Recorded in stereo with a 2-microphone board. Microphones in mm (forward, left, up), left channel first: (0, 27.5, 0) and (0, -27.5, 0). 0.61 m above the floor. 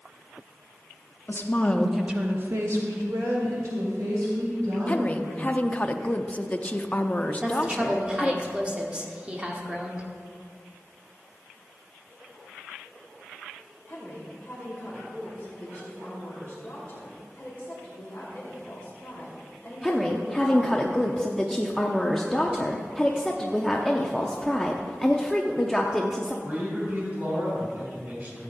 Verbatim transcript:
A smile can turn a face weed red into a face weed dye. Henry, having caught a glimpse of the chief armorer's That's daughter... That's the trouble with high explosives, he half-groaned. Henry, having caught a glimpse of the chief armorer's daughter, had accepted without any false pride. Henry, having caught a glimpse of the chief armorer's daughter, had accepted without any false pride, and had frequently dropped into some... Will you repeat Laura?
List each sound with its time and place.
1.3 s a woman speaking: 45° left (ahead or behind), 1.0 m; by 5.4 s 75° right (ahead or behind), 4.5 m
4.9 s a woman speaking: 25° left (ahead or behind), 0.6 m
7.4 s a woman speaking: 20° right (ahead or behind), 1.4 m
13.9 s a woman speaking: 25° left (ahead or behind), 2.5 m
19.8 s a woman speaking: 10° left (ahead or behind), 0.7 m
26.4 s a man speaking: 35° right (ahead or behind), 4 m